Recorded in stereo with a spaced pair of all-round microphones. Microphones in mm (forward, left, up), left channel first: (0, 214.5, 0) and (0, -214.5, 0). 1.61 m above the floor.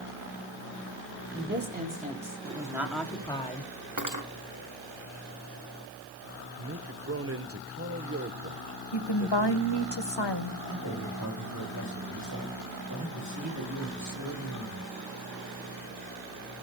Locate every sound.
1.3 s a woman speaking: 25° right (ahead or behind), 4.5 m; by 3.7 s 20° left (ahead or behind), 2.5 m
4.0 s cutlery clinking: 45° right (ahead or behind), 1.7 m
6.6 s a man speaking: 30° right (ahead or behind), 1.2 m
8.9 s a woman speaking: 75° left (ahead or behind), 1.5 m
10.7 s a man speaking: 40° right (ahead or behind), 9 m